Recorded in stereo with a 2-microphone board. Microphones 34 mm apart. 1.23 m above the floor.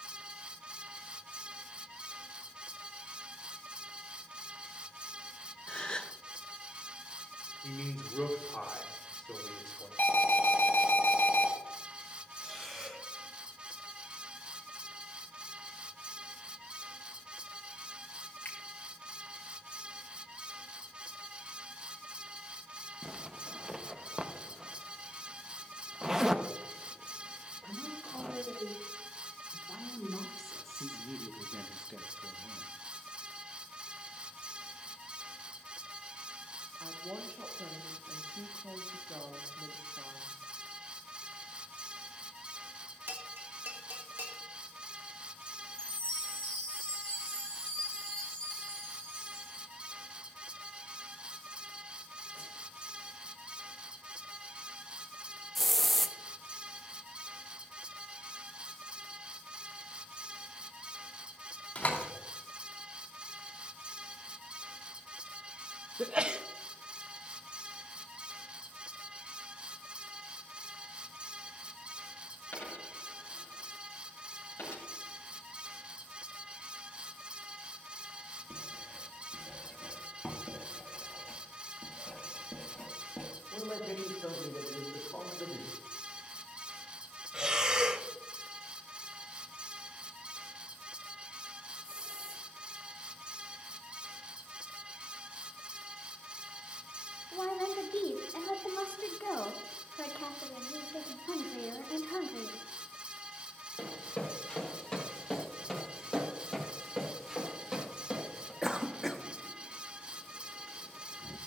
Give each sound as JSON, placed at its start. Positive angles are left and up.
{"t": 5.7, "sound": "a gasp", "side_deg": 25, "distance_m": 0.5}
{"t": 7.6, "sound": "a man speaking", "side_deg": 25, "distance_m": 3.0}
{"t": 10.0, "sound": "an alarm", "side_deg": 50, "distance_m": 2.5}
{"t": 12.4, "sound": "breathing", "side_deg": 5, "distance_m": 3.0}
{"t": 18.4, "sound": "a finger snap", "side_deg": 70, "distance_m": 3.0}
{"t": 23.0, "sound": "a zipper", "side_deg": -15, "distance_m": 0.8}
{"t": 27.6, "sound": "a woman speaking", "side_deg": 5, "distance_m": 2.5}
{"t": 30.8, "sound": "a man speaking", "side_deg": -25, "distance_m": 0.8}
{"t": 36.8, "sound": "a woman speaking", "side_deg": -80, "distance_m": 1.2}
{"t": 43.1, "sound": "a bell", "side_deg": -75, "distance_m": 1.7}
{"t": 45.7, "sound": "a chime", "side_deg": 25, "distance_m": 6.5}
{"t": 52.3, "sound": "a whoosh", "side_deg": -45, "distance_m": 2.5}
{"t": 55.5, "sound": "a hiss", "side_deg": 5, "distance_m": 0.6}
{"t": 61.8, "sound": "a door slam", "side_deg": 45, "distance_m": 3.0}
{"t": 66.0, "sound": "a sneeze", "side_deg": -35, "distance_m": 0.7}
{"t": 72.5, "sound": "a dropped coin", "side_deg": 65, "distance_m": 6.5}
{"t": 78.5, "sound": "writing", "side_deg": 20, "distance_m": 4.0}
{"t": 83.5, "sound": "a man speaking", "side_deg": 55, "distance_m": 2.5}
{"t": 87.3, "sound": "breathing", "side_deg": -20, "distance_m": 1.1}
{"t": 91.8, "sound": "a hiss", "side_deg": -30, "distance_m": 3.0}
{"t": 97.3, "sound": "a woman speaking", "side_deg": 45, "distance_m": 1.5}
{"t": 103.8, "sound": "running footsteps", "side_deg": 40, "distance_m": 3.0}
{"t": 108.6, "sound": "a cough", "side_deg": -5, "distance_m": 1.0}